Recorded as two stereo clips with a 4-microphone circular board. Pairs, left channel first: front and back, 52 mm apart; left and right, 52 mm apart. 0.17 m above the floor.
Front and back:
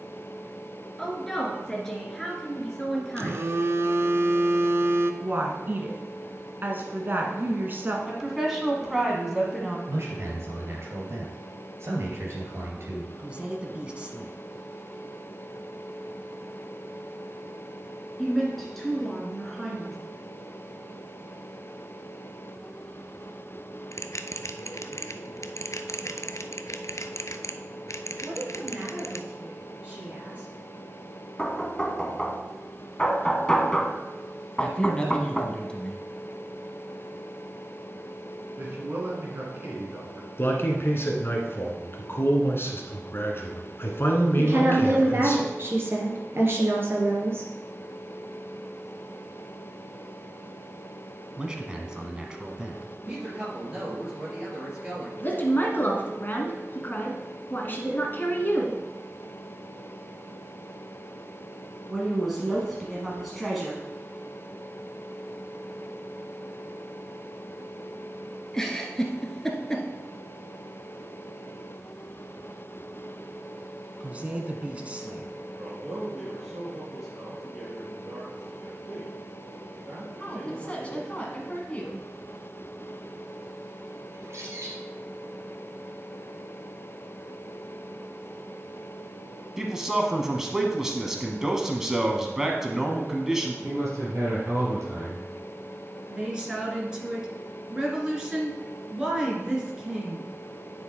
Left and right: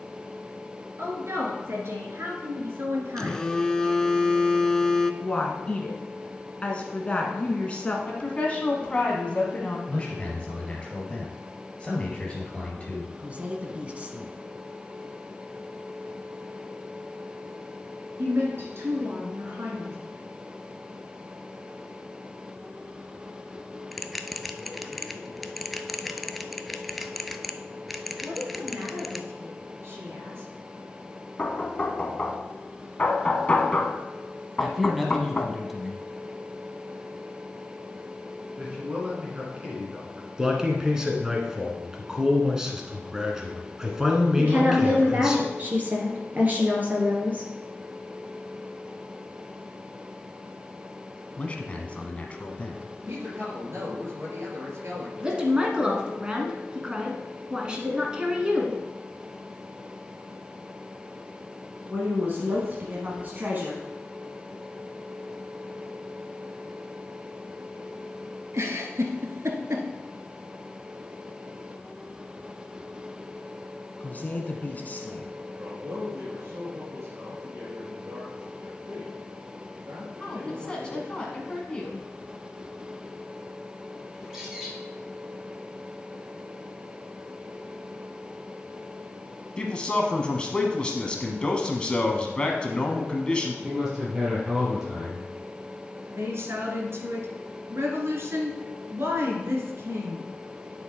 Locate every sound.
1.0 s a woman speaking: 80° right, 2 m
3.2 s a phone buzzing: 165° left, 0.5 m
5.2 s a woman speaking: 145° left, 1.7 m
8.1 s a woman speaking: 110° left, 1.7 m
9.9 s a man speaking: 160° left, 2.5 m
13.2 s a man speaking: 130° right, 1.2 m
18.2 s a woman speaking: 85° right, 2.5 m
23.9 s a bell: straight ahead, 0.5 m
28.2 s a woman speaking: 125° right, 3.5 m
31.4 s knocking: 60° left, 0.8 m
34.6 s a man speaking: 5° right, 1.2 m
38.6 s a man speaking: 140° right, 2 m
40.4 s a man speaking: 15° right, 1.6 m
44.4 s a woman speaking: 140° right, 2.5 m
51.4 s a man speaking: 120° left, 1.1 m
53.0 s a woman speaking: 115° right, 4 m
55.2 s a woman speaking: 25° right, 1.5 m
61.9 s a woman speaking: 95° right, 1.3 m
68.5 s a giggle: 80° right, 1.1 m
74.0 s a man speaking: 125° left, 1.4 m
75.5 s a man speaking: 110° right, 3.5 m
80.2 s a woman speaking: 40° left, 1.4 m
84.1 s a bird: 165° right, 3 m
89.6 s a man speaking: 115° left, 1.3 m
93.6 s a man speaking: 165° right, 4.5 m
96.1 s a woman speaking: 110° right, 2 m